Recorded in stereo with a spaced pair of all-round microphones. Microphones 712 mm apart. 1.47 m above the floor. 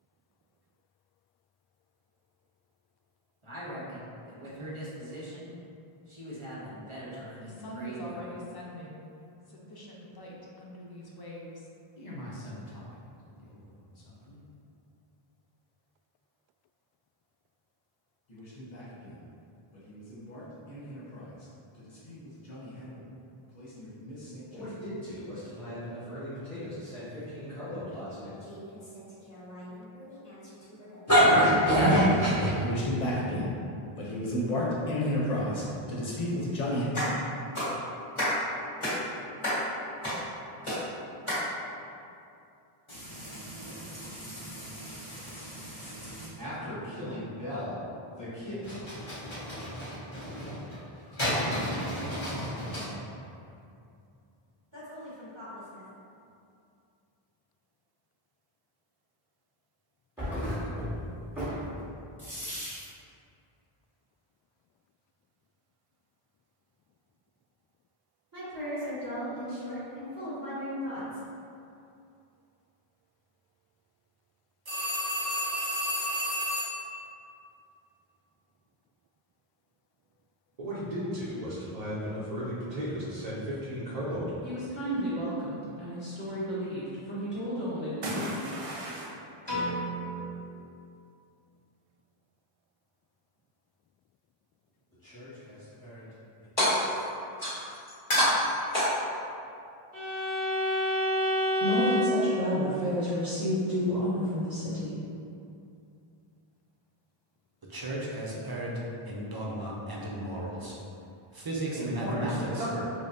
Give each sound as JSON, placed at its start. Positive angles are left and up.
{"t": 3.4, "sound": "a man speaking", "side_deg": -45, "distance_m": 1.0}
{"t": 7.4, "sound": "a woman speaking", "side_deg": 35, "distance_m": 0.5}
{"t": 12.0, "sound": "a man speaking", "side_deg": 75, "distance_m": 1.0}
{"t": 18.3, "sound": "a man speaking", "side_deg": 75, "distance_m": 1.5}
{"t": 24.5, "sound": "a man speaking", "side_deg": -45, "distance_m": 1.9}
{"t": 28.4, "sound": "a woman speaking", "side_deg": 60, "distance_m": 1.4}
{"t": 31.1, "sound": "a dog barking", "side_deg": 20, "distance_m": 1.0}
{"t": 32.6, "sound": "a man speaking", "side_deg": 65, "distance_m": 0.8}
{"t": 37.0, "sound": "a clap", "side_deg": 45, "distance_m": 1.7}
{"t": 42.9, "sound": "frying", "side_deg": 40, "distance_m": 1.4}
{"t": 46.4, "sound": "a man speaking", "side_deg": 35, "distance_m": 1.6}
{"t": 48.6, "sound": "a rattle", "side_deg": 40, "distance_m": 1.1}
{"t": 54.7, "sound": "a woman speaking", "side_deg": -35, "distance_m": 1.9}
{"t": 60.2, "sound": "a thud", "side_deg": 0, "distance_m": 1.2}
{"t": 62.2, "sound": "a dropped coin", "side_deg": 10, "distance_m": 1.3}
{"t": 68.3, "sound": "a woman speaking", "side_deg": -30, "distance_m": 1.3}
{"t": 74.7, "sound": "a phone ringing", "side_deg": -60, "distance_m": 1.5}
{"t": 80.6, "sound": "a man speaking", "side_deg": -65, "distance_m": 0.6}
{"t": 84.4, "sound": "a woman speaking", "side_deg": 15, "distance_m": 1.7}
{"t": 88.0, "sound": "a splash", "side_deg": -55, "distance_m": 0.6}
{"t": 89.5, "sound": "a piano", "side_deg": 45, "distance_m": 1.8}
{"t": 94.9, "sound": "a man speaking", "side_deg": -20, "distance_m": 1.6}
{"t": 96.6, "sound": "hammering", "side_deg": 30, "distance_m": 1.6}
{"t": 98.1, "sound": "dishes clattering", "side_deg": 45, "distance_m": 0.8}
{"t": 99.9, "sound": "a violin", "side_deg": -20, "distance_m": 0.8}
{"t": 101.6, "sound": "a woman speaking", "side_deg": -55, "distance_m": 1.6}
{"t": 107.6, "sound": "a man speaking", "side_deg": -35, "distance_m": 0.5}
{"t": 111.8, "sound": "a man speaking", "side_deg": -55, "distance_m": 0.7}